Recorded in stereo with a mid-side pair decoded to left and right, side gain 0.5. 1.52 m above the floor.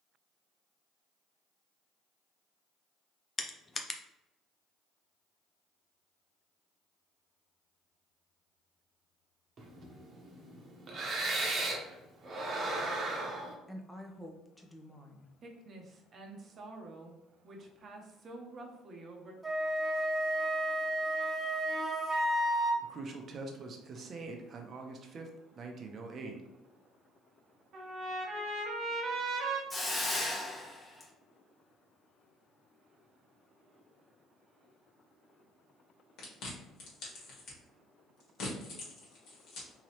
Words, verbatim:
And I hope to do mine. Sickness and sorrow, which pass so roughly over. The crucial test was essayed on August fifth, nineteen oh eight.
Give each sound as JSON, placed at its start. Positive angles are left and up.
{"t": 3.4, "sound": "crushing", "azimuth_deg": 30, "distance_m": 0.6}
{"t": 9.6, "sound": "breathing", "azimuth_deg": -45, "distance_m": 1.0}
{"t": 13.7, "sound": "a woman speaking", "azimuth_deg": 5, "distance_m": 0.9}
{"t": 15.4, "sound": "a woman speaking", "azimuth_deg": -50, "distance_m": 0.9}
{"t": 19.4, "sound": "a flute", "azimuth_deg": -10, "distance_m": 1.9}
{"t": 22.8, "sound": "a man speaking", "azimuth_deg": -50, "distance_m": 0.8}
{"t": 27.7, "sound": "a trumpet", "azimuth_deg": -55, "distance_m": 0.9}
{"t": 29.7, "sound": "a hiss", "azimuth_deg": 25, "distance_m": 1.2}
{"t": 36.2, "sound": "chewing", "azimuth_deg": 65, "distance_m": 1.9}